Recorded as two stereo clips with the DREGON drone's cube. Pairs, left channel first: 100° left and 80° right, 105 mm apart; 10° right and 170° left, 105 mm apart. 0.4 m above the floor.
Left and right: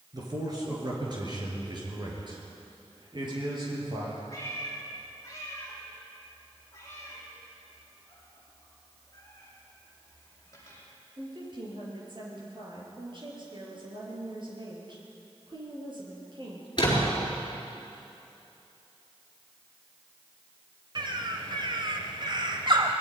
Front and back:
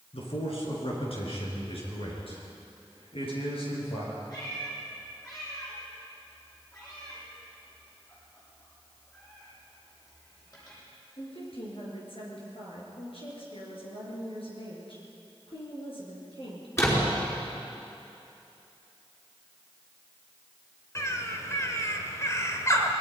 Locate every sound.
0.1 s a man speaking: 30° right, 5.5 m; by 4.2 s 35° right, 7.5 m
4.3 s a cat meowing: 40° left, 7.5 m
11.2 s a woman speaking: 35° right, 6 m
16.8 s a door slam: 55° left, 5 m
20.9 s a bird: 60° right, 1.9 m